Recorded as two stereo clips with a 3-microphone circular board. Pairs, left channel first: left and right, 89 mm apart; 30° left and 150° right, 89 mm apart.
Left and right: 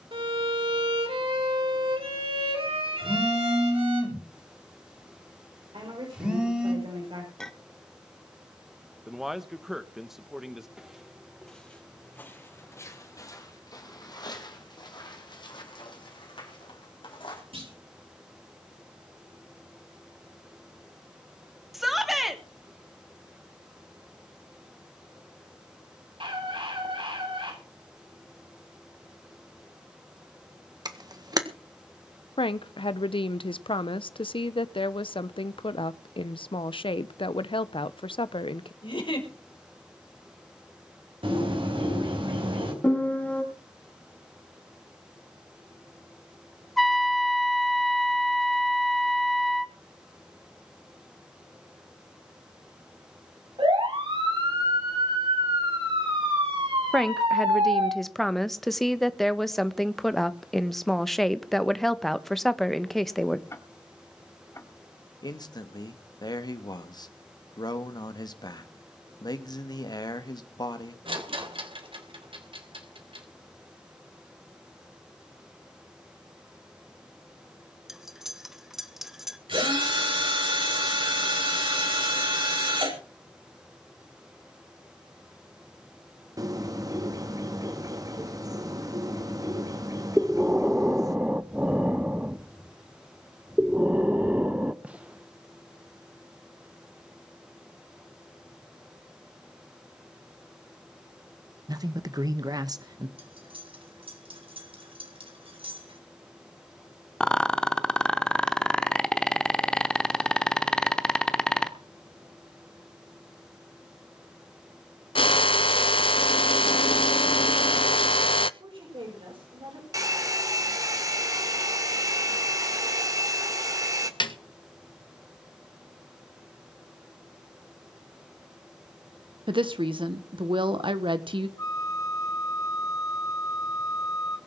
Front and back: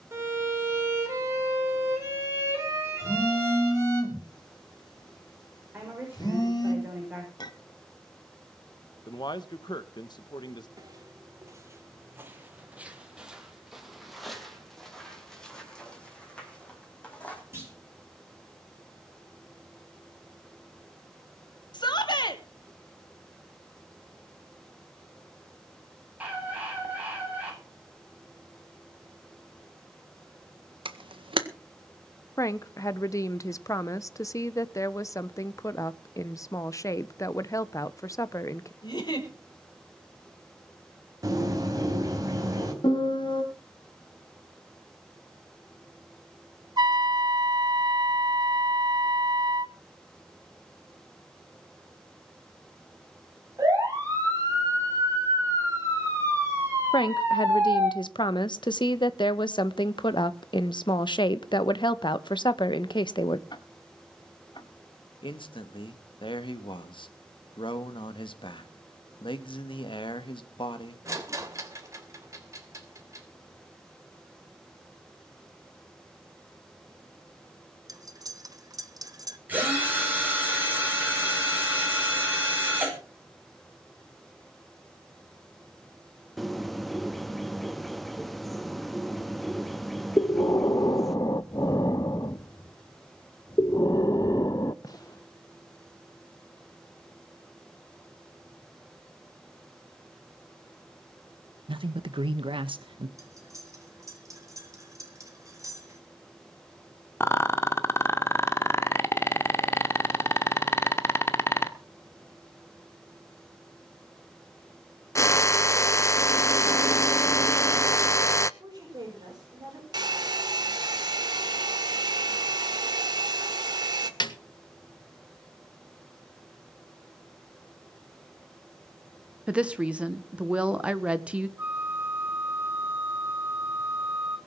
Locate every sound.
0.1 s a violin: 90° right, 5.5 m
3.0 s a phone buzzing: 10° right, 3.5 m
5.7 s a woman speaking: 80° right, 6 m
7.4 s a clink: 10° left, 1.1 m
9.1 s a man speaking: 5° right, 1.2 m
10.8 s footsteps: 170° right, 2 m; by 17.4 s 105° left, 5 m
17.5 s a clunk: 90° right, 6.5 m
21.7 s a shout: 5° right, 3 m
26.2 s a scream: 75° right, 8.5 m
30.9 s a camera shutter: 135° right, 1.7 m
32.4 s a woman speaking: 80° left, 0.7 m
38.8 s a giggle: 70° left, 4 m
41.2 s a bird: 105° right, 3.5 m
42.8 s a piano: 15° left, 3 m
46.8 s a trumpet: straight behind, 0.8 m
53.6 s a siren: 100° right, 9 m; by 57.9 s 80° right, 6.5 m
56.9 s a woman speaking: straight ahead, 1.1 m
63.5 s ticking: 35° left, 1.5 m
65.2 s a man speaking: 50° left, 1.7 m
71.0 s a rattle: 95° right, 3 m
77.9 s cutlery clinking: 175° right, 1.0 m
79.5 s a drill: 80° right, 8 m
86.4 s a bird: 60° right, 1.1 m
90.2 s breathing: 20° right, 0.7 m
94.8 s a gunshot: 15° right, 1.5 m
101.7 s a man speaking: 135° right, 1.2 m
103.2 s cutlery clinking: 95° right, 4.5 m
107.2 s a rattle: 20° left, 1.1 m
115.2 s a drill: 85° left, 0.5 m
118.6 s a woman speaking: 110° right, 6 m
119.9 s a hair dryer: 130° right, 1.6 m
124.2 s a snare drum: 65° left, 1.4 m
129.5 s a woman speaking: 70° right, 1.1 m
131.6 s a flute: 140° left, 2 m